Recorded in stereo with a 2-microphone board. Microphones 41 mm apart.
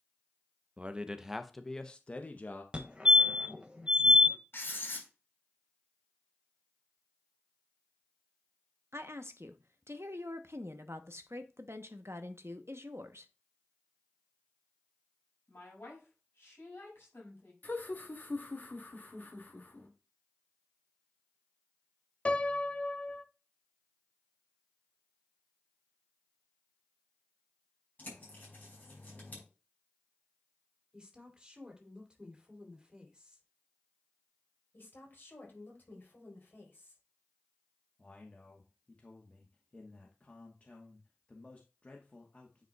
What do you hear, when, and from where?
0.8 s a man speaking: 30° right (ahead or behind), 0.7 m; by 2.6 s 40° left (ahead or behind), 0.9 m
2.7 s a fire alarm: 25° right (ahead or behind), 1.2 m
4.5 s writing: 55° left (ahead or behind), 2.5 m
8.9 s a woman speaking: 70° right (ahead or behind), 0.9 m
15.5 s a woman speaking: 55° left (ahead or behind), 5.5 m
17.6 s laughter: 45° left (ahead or behind), 2 m
22.2 s a piano: 30° left (ahead or behind), 0.5 m
28.0 s a bird: 40° left (ahead or behind), 5 m
30.9 s a woman speaking: 15° right (ahead or behind), 2.5 m
34.7 s a woman speaking: 50° left (ahead or behind), 4 m
38.0 s a man speaking: 30° left (ahead or behind), 1.0 m